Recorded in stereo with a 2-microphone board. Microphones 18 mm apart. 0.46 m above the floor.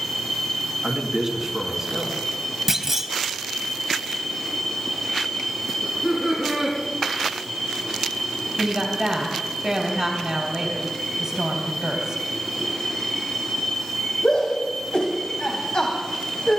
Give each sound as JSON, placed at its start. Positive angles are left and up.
{"t": 0.8, "sound": "a man speaking", "side_deg": -20, "distance_m": 3.0}
{"t": 2.7, "sound": "a clunk", "side_deg": -15, "distance_m": 0.9}
{"t": 5.8, "sound": "laughter", "side_deg": -10, "distance_m": 4.5}
{"t": 8.6, "sound": "a woman speaking", "side_deg": -30, "distance_m": 3.5}
{"t": 14.2, "sound": "a shout", "side_deg": 70, "distance_m": 2.5}